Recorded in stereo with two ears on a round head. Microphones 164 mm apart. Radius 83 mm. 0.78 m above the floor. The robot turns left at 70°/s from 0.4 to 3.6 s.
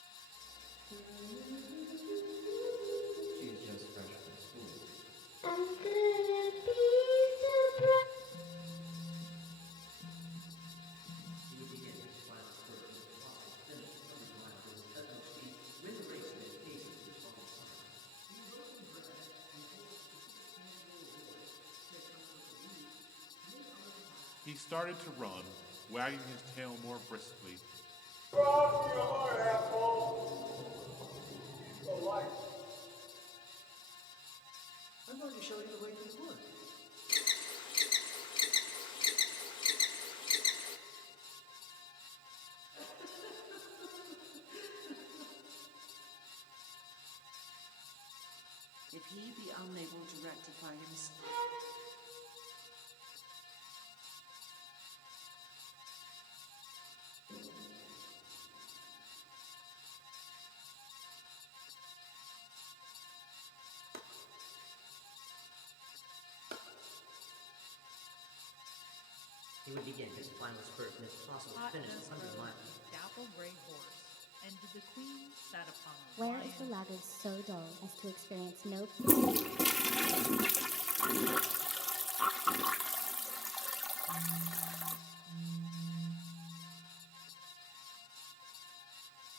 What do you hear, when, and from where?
0.9 s singing: 15° left, 7.5 m; by 3.2 s 150° right, 7.5 m
3.3 s a man speaking: 65° right (ahead or behind), 5 m; by 4.9 s 45° right (ahead or behind), 5 m
5.4 s singing: 30° left (ahead or behind), 0.5 m
8.1 s a phone buzzing: 15° right (ahead or behind), 2 m
11.5 s a man speaking: 50° right (ahead or behind), 10 m
18.3 s a man speaking: 80° right, 6.5 m
24.4 s a man speaking: centre (ahead or behind), 1.2 m
28.3 s a shout: 5° right (ahead or behind), 3 m
35.1 s a man speaking: 30° left (ahead or behind), 2.5 m
37.1 s an alarm: 25° left (ahead or behind), 1.1 m
42.7 s a giggle: 20° left (ahead or behind), 8 m
48.9 s a woman speaking: 65° right (ahead or behind), 1.3 m
51.2 s a violin: 75° right (ahead or behind), 4.5 m
57.3 s a toilet flushing: 5° right (ahead or behind), 9 m
63.9 s chopping: 55° right (ahead or behind), 1.9 m
69.7 s a man speaking: 75° right (ahead or behind), 2.5 m
71.5 s a woman speaking: 50° left (ahead or behind), 1.0 m
76.2 s a woman speaking: 20° right (ahead or behind), 0.6 m
79.0 s a toilet flushing: centre (ahead or behind), 0.5 m
84.1 s a phone buzzing: 50° right (ahead or behind), 1.7 m